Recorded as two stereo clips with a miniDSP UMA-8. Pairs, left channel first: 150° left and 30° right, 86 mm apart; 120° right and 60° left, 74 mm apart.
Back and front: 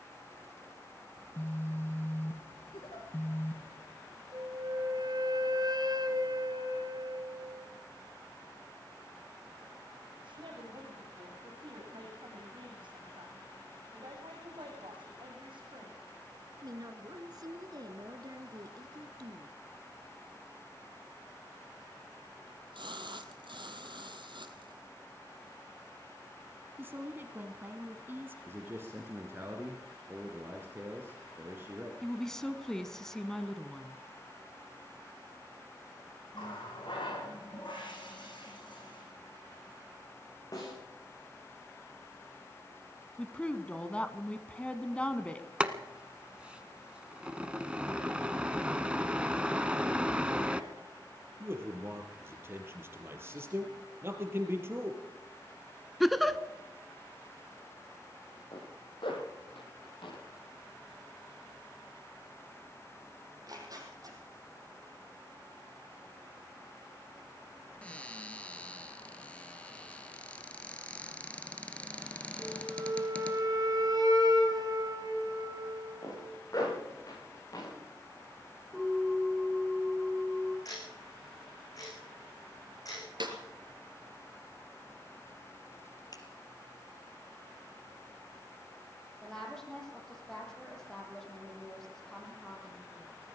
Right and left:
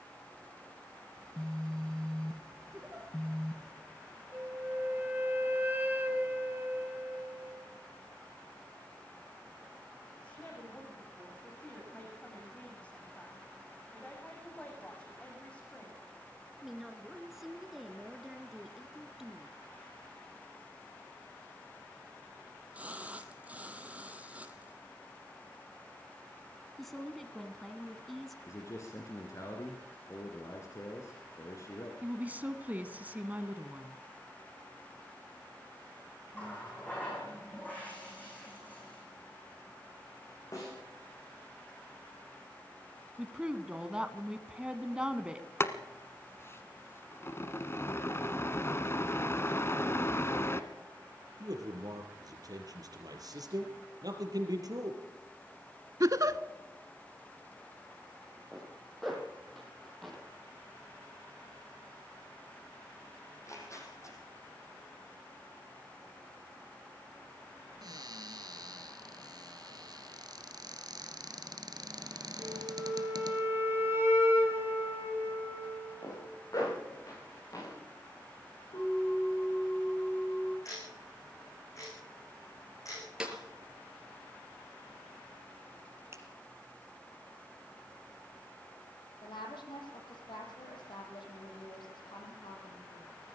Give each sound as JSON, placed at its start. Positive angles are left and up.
{"t": 1.2, "sound": "a phone buzzing", "azimuth_deg": 170, "distance_m": 1.5}
{"t": 2.7, "sound": "a giggle", "azimuth_deg": 135, "distance_m": 4.0}
{"t": 4.3, "sound": "a flute", "azimuth_deg": -5, "distance_m": 1.8}
{"t": 10.2, "sound": "a woman speaking", "azimuth_deg": -45, "distance_m": 7.5}
{"t": 16.6, "sound": "a woman speaking", "azimuth_deg": -25, "distance_m": 1.6}
{"t": 22.5, "sound": "a splash", "azimuth_deg": -10, "distance_m": 1.4}
{"t": 26.8, "sound": "a woman speaking", "azimuth_deg": -35, "distance_m": 1.2}
{"t": 28.5, "sound": "a man speaking", "azimuth_deg": -85, "distance_m": 2.0}
{"t": 32.0, "sound": "a woman speaking", "azimuth_deg": 75, "distance_m": 1.1}
{"t": 36.3, "sound": "a running tap", "azimuth_deg": 170, "distance_m": 7.5}
{"t": 40.5, "sound": "a snare drum", "azimuth_deg": -165, "distance_m": 7.5}
{"t": 43.2, "sound": "a woman speaking", "azimuth_deg": 110, "distance_m": 1.0}
{"t": 45.6, "sound": "boiling", "azimuth_deg": -100, "distance_m": 1.1}
{"t": 51.4, "sound": "a man speaking", "azimuth_deg": 30, "distance_m": 4.0}
{"t": 56.0, "sound": "a giggle", "azimuth_deg": 60, "distance_m": 0.7}
{"t": 58.5, "sound": "a zipper", "azimuth_deg": 150, "distance_m": 4.5}
{"t": 63.2, "sound": "tearing paper", "azimuth_deg": -75, "distance_m": 5.5}
{"t": 67.8, "sound": "a cupboard door", "azimuth_deg": 75, "distance_m": 1.9}
{"t": 72.4, "sound": "a flute", "azimuth_deg": 0, "distance_m": 4.5}
{"t": 76.0, "sound": "a zipper", "azimuth_deg": -165, "distance_m": 8.0}
{"t": 78.7, "sound": "a bell", "azimuth_deg": -120, "distance_m": 10.0}
{"t": 80.7, "sound": "ticking", "azimuth_deg": -165, "distance_m": 9.5}
{"t": 83.2, "sound": "a snare drum", "azimuth_deg": -20, "distance_m": 3.5}
{"t": 86.1, "sound": "a finger snap", "azimuth_deg": 115, "distance_m": 3.5}
{"t": 89.2, "sound": "a woman speaking", "azimuth_deg": -125, "distance_m": 6.0}